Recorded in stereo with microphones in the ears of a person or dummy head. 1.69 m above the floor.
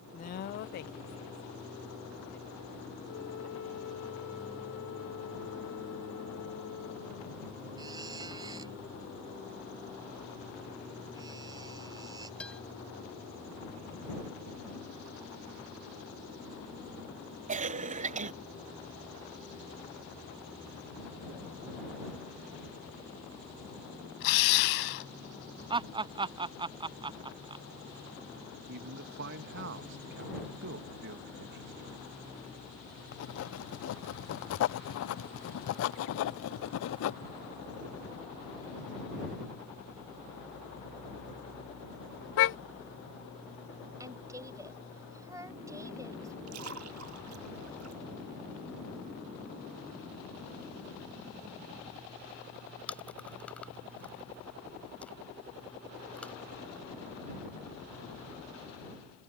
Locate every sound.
0.1 s a woman speaking: 35° left (ahead or behind); by 4.0 s 5° left (ahead or behind)
3.0 s a flute: 80° left
7.8 s a squeak: 25° right (ahead or behind)
12.4 s a guitar: 10° left (ahead or behind)
17.5 s a cough: 35° right (ahead or behind)
24.2 s a drill: 65° left (ahead or behind)
25.7 s laughter: 25° right (ahead or behind)
28.7 s a man speaking: 60° right (ahead or behind)
33.1 s writing: 70° left (ahead or behind)
42.4 s a car horn: 65° left (ahead or behind)
44.0 s a woman speaking: 20° right (ahead or behind)
46.5 s a splash: 85° right
52.9 s chewing: 10° left (ahead or behind)